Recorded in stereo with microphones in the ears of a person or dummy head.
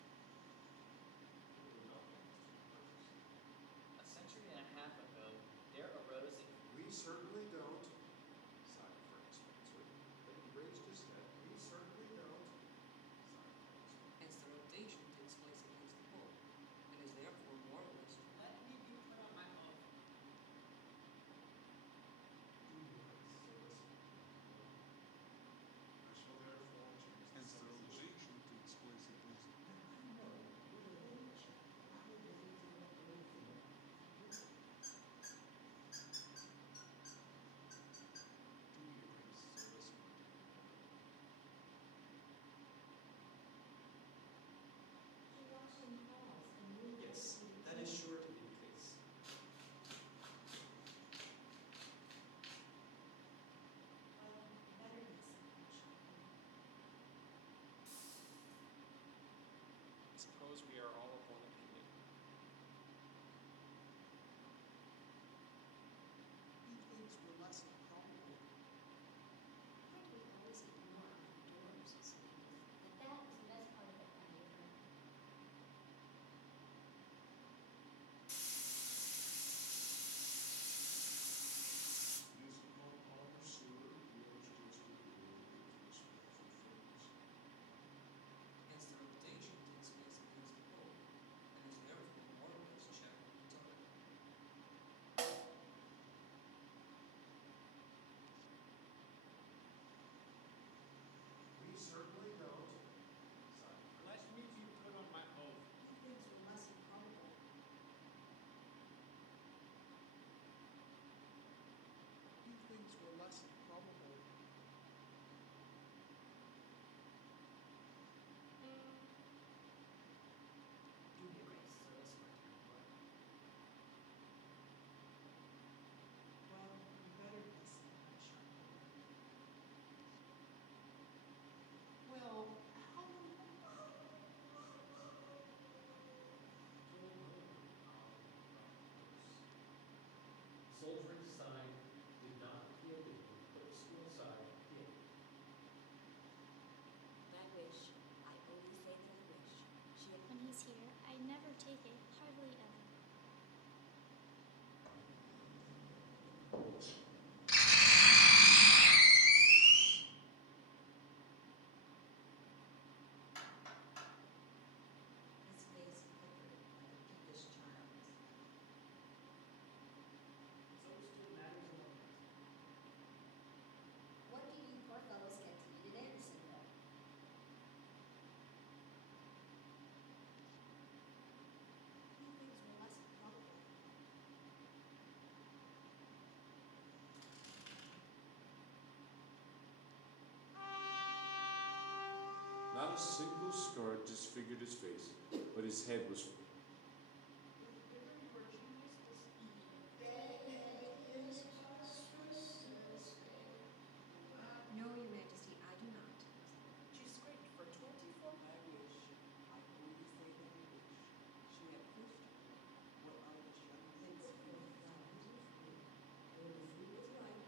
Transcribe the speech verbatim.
A century and a half ago, there arose a... We certainly don't, sighed Frank Spencer. Then he raised his head. We certainly don't, sighed Frank Spencer. Hence the rotation takes place against the pole, and is therefore more or less... Let me be put on my own. Do what, so listen. I shall therefore change the... Hence the rotation takes place against the pole. I know, with an age, I will be able to look anything. Yes, that is sure to be the case. Well, better than something. I suppose we are all of one opinion. He thinks we're less probable. I think we always ignore our doors, but that is the best part of it. Hence the rotation takes place against the pole, and is therefore more or less checked on time. We certainly don't. Sorry. Let me be put on my oath. He thinks we're less improbable. He thinks we're less improbable. Do me a grace, so that's my turn. Well, you better be something sharp. Well, how Soldiering sign did not appeal to him, but the school side did. That wish, I only faithfully wish. She when he's here, I never take it, hardly ever. His face flickered like a peevish child's. So still matters a moment. What do you poor fellows get to eat at Andersonville? Not a single scar disfigured his face, but his head was... No, Your Majesty, I do not. She scraped for twenty-four. I wish. I only say that I wish. She had pushed what I was young things for. The food was right.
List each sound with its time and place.
1.5 s a man speaking: 75° left (ahead or behind), 3 m
4.0 s a man speaking: 5° right (ahead or behind), 1.2 m
6.7 s a man speaking: 25° left (ahead or behind), 1.3 m
11.4 s a man speaking: 15° left (ahead or behind), 2.5 m
14.2 s a man speaking: 10° right (ahead or behind), 1.0 m
18.3 s a man speaking: 55° left (ahead or behind), 1.7 m
22.7 s a man speaking: 65° left (ahead or behind), 1.3 m
26.0 s a man speaking: 80° left, 2.5 m
27.3 s a man speaking: 20° left (ahead or behind), 0.6 m
29.6 s a man speaking: 30° left (ahead or behind), 1.8 m
34.3 s a squeak: 70° left (ahead or behind), 3 m
38.7 s a man speaking: 65° left (ahead or behind), 1.4 m
45.3 s a woman speaking: 25° left (ahead or behind), 2.5 m
47.0 s a man speaking: 75° left (ahead or behind), 3 m
49.2 s crumpling: 5° left (ahead or behind), 3 m
54.2 s a woman speaking: 15° left (ahead or behind), 3.5 m
57.9 s a hiss: 80° left, 2.5 m
60.1 s a man speaking: 30° right (ahead or behind), 0.6 m
66.7 s a woman speaking: 80° left, 0.8 m
69.9 s a woman speaking: 85° left, 1.6 m
73.0 s a woman speaking: 25° left (ahead or behind), 3.5 m
78.3 s frying: 55° left (ahead or behind), 0.9 m
82.3 s a man speaking: 65° left (ahead or behind), 2.5 m
88.7 s a man speaking: 70° left (ahead or behind), 2.5 m
95.2 s a snare drum: 35° right (ahead or behind), 0.7 m
101.5 s a man speaking: 15° left (ahead or behind), 4 m
104.0 s a man speaking: 45° left (ahead or behind), 1.0 m
105.8 s a woman speaking: 65° left (ahead or behind), 1.0 m
112.5 s a woman speaking: 45° left (ahead or behind), 0.6 m
118.6 s a piano: 20° right (ahead or behind), 0.9 m
121.2 s a man speaking: 5° left (ahead or behind), 1.9 m
126.5 s a woman speaking: 25° left (ahead or behind), 2 m
132.0 s a woman speaking: 5° right (ahead or behind), 1.7 m
133.4 s crying: 25° left (ahead or behind), 3 m
136.7 s a man speaking: 75° left (ahead or behind), 1.4 m
140.7 s a man speaking: 70° left (ahead or behind), 1.5 m
147.3 s a woman speaking: 65° left (ahead or behind), 0.7 m
150.3 s a woman speaking: 35° right (ahead or behind), 0.5 m
154.8 s writing: 60° left (ahead or behind), 2 m
163.3 s knocking: 35° left (ahead or behind), 3.5 m
165.4 s a woman speaking: 10° left (ahead or behind), 2.5 m
170.8 s a man speaking: 80° left, 1.5 m
174.3 s a woman speaking: 30° left (ahead or behind), 2 m
182.2 s a woman speaking: 45° left (ahead or behind), 0.9 m
187.1 s a squeak: 65° left (ahead or behind), 1.9 m
190.5 s a trumpet: 70° left (ahead or behind), 0.8 m
192.7 s a man speaking: centre (ahead or behind), 0.6 m
195.3 s a whoosh: 25° right (ahead or behind), 0.9 m
197.6 s a woman speaking: 70° left (ahead or behind), 1.9 m
199.4 s singing: 65° left (ahead or behind), 3.5 m
204.7 s a woman speaking: 15° right (ahead or behind), 1.0 m
206.9 s a woman speaking: 5° right (ahead or behind), 1.1 m
208.4 s a woman speaking: 25° left (ahead or behind), 0.8 m
213.9 s a woman speaking: 40° left (ahead or behind), 3 m